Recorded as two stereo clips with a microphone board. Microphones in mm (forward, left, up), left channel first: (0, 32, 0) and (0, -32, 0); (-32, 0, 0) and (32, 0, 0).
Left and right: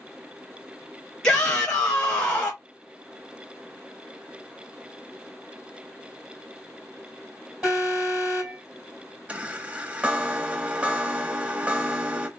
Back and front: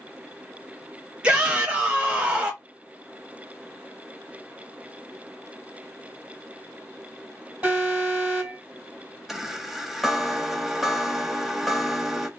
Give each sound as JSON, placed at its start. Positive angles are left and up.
{"t": 1.2, "sound": "a shout", "azimuth_deg": 40, "distance_m": 1.0}
{"t": 7.6, "sound": "an alarm", "azimuth_deg": -30, "distance_m": 2.5}
{"t": 9.3, "sound": "a chime", "azimuth_deg": -70, "distance_m": 0.7}